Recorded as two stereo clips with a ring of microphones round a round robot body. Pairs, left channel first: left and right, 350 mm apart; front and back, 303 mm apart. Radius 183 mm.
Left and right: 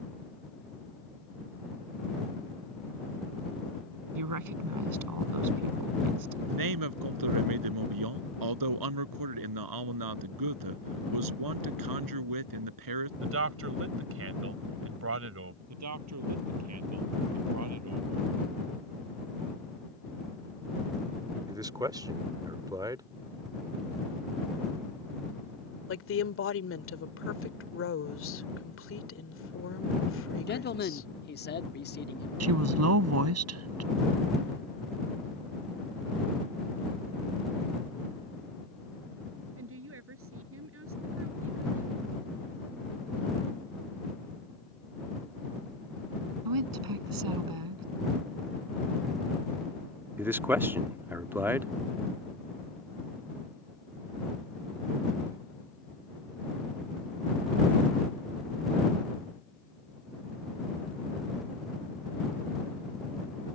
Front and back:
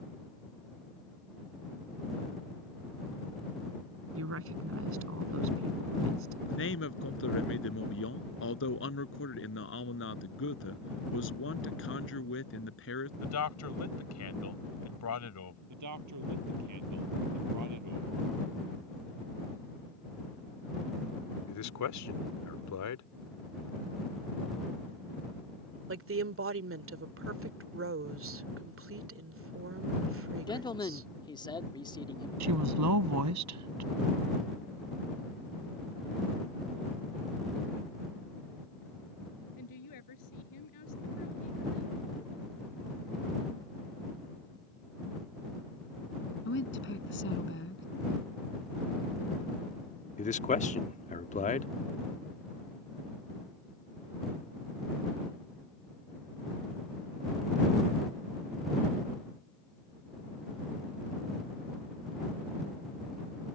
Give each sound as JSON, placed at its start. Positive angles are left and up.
{"t": 4.2, "sound": "a woman speaking", "azimuth_deg": -125}
{"t": 6.5, "sound": "a man speaking", "azimuth_deg": -60}
{"t": 13.2, "sound": "a man speaking", "azimuth_deg": -40}
{"t": 15.7, "sound": "a man speaking", "azimuth_deg": -135}
{"t": 21.5, "sound": "a man speaking", "azimuth_deg": -10}
{"t": 25.9, "sound": "a woman speaking", "azimuth_deg": 140}
{"t": 30.5, "sound": "a man speaking", "azimuth_deg": 65}
{"t": 32.4, "sound": "a woman speaking", "azimuth_deg": -140}
{"t": 39.6, "sound": "a woman speaking", "azimuth_deg": -35}
{"t": 46.5, "sound": "a woman speaking", "azimuth_deg": -60}
{"t": 50.2, "sound": "a man speaking", "azimuth_deg": -15}